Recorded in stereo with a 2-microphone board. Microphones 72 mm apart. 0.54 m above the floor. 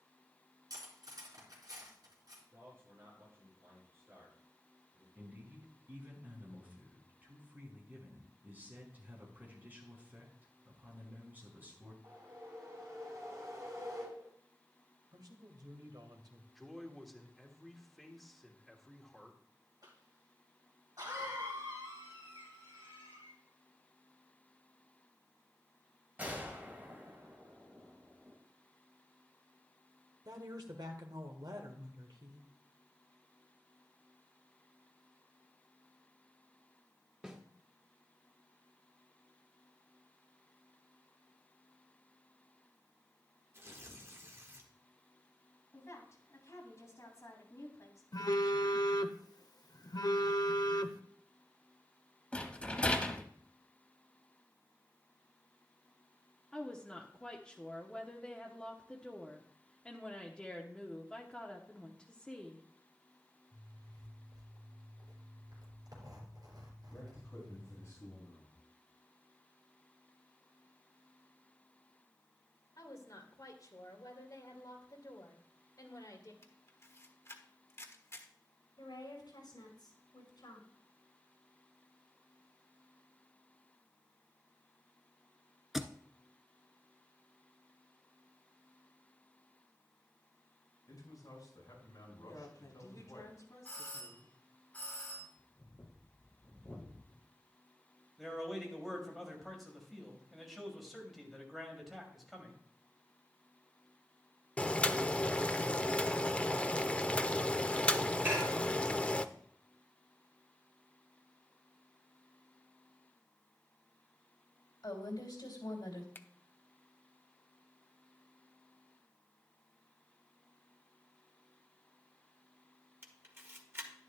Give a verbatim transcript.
Dogs were not much inclined to starve. Indeed, even animal food, too freely given, is said to have a prejudicial effect upon the nerves of the sport. Percival journeyed on till joy was in every face and every heart. That here's the back of no letter, wondered he. In fact, a cabby just outside of New Place. I was not quite sure whether they had locked the door, and when I dared move, I got up and went to see. Wrecked equipment for the schoolroom. I was not quite sure whether they had locked the door, and when I did... Puree of chestnuts with tongue. Into his house, the happy man rushed to tell his wife. They are awaiting a word from other parts of the field, and it shows with certainty that a grand attack is coming. Oh, and there's just one other...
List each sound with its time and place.
0.7 s cutlery clinking: 60° right (ahead or behind), 4 m
2.5 s a man speaking: 40° right (ahead or behind), 7 m
5.2 s a man speaking: 25° right (ahead or behind), 5 m
12.0 s a whoosh: 50° right (ahead or behind), 5 m
15.1 s a man speaking: 65° right (ahead or behind), 1.9 m
16.6 s a man speaking: centre (ahead or behind), 1.4 m
19.8 s a cough: 60° right (ahead or behind), 2.5 m
26.2 s a gunshot: 25° right (ahead or behind), 2.5 m
30.2 s a woman speaking: 65° right (ahead or behind), 1.5 m
37.2 s a snare drum: 10° right (ahead or behind), 1.5 m
43.5 s tearing paper: 35° right (ahead or behind), 1.6 m
45.7 s a woman speaking: 40° left (ahead or behind), 3 m
48.1 s a phone buzzing: 65° left (ahead or behind), 0.6 m
52.3 s a rattle: 15° left (ahead or behind), 1.2 m
56.5 s a woman speaking: 10° left (ahead or behind), 1.0 m
63.5 s a zipper: 65° right (ahead or behind), 4 m
66.9 s a man speaking: 40° left (ahead or behind), 3 m
72.8 s a woman speaking: 55° left (ahead or behind), 2 m
76.4 s a camera shutter: 40° left (ahead or behind), 1.3 m
78.8 s a woman speaking: 75° left (ahead or behind), 5.5 m
85.7 s a thud: 5° right (ahead or behind), 0.7 m
90.9 s a man speaking: 55° left (ahead or behind), 5 m
92.3 s a woman speaking: 45° left (ahead or behind), 3 m
93.7 s a doorbell: 20° left (ahead or behind), 5 m
95.4 s breathing: 15° left (ahead or behind), 6.5 m
98.2 s a man speaking: centre (ahead or behind), 3 m
104.6 s boiling: 20° left (ahead or behind), 0.5 m
108.2 s dishes clattering: 30° right (ahead or behind), 5 m
114.8 s a woman speaking: 70° left (ahead or behind), 3 m
116.2 s a finger snap: 30° left (ahead or behind), 0.6 m
123.0 s a camera shutter: 30° right (ahead or behind), 1.6 m